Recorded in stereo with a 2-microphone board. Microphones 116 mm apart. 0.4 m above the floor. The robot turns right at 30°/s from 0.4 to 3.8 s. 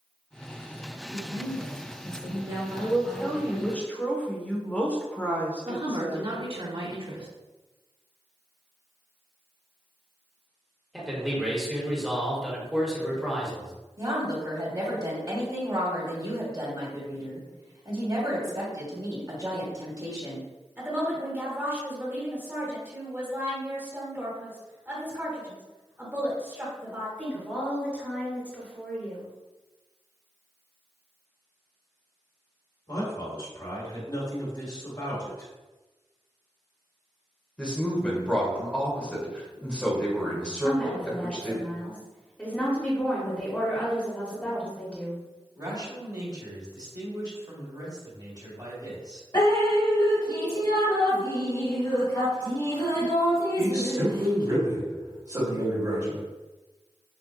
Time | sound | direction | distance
1.1 | a woman speaking | 30° right (ahead or behind) | 0.9 m
2.8 | a woman speaking | centre (ahead or behind) | 0.8 m
5.7 | a woman speaking | 65° right (ahead or behind) | 2.0 m
10.9 | a man speaking | centre (ahead or behind) | 1.2 m
14.0 | a woman speaking | 40° right (ahead or behind) | 1.5 m
20.8 | a woman speaking | 20° right (ahead or behind) | 1.2 m
27.2 | a woman speaking | 10° left (ahead or behind) | 1.6 m
32.9 | a man speaking | 40° left (ahead or behind) | 1.8 m
37.6 | a woman speaking | 10° left (ahead or behind) | 1.2 m
40.6 | a woman speaking | 10° left (ahead or behind) | 1.0 m
45.5 | a man speaking | 40° right (ahead or behind) | 1.6 m
49.3 | dripping | 40° left (ahead or behind) | 1.9 m
53.6 | a man speaking | 35° right (ahead or behind) | 1.6 m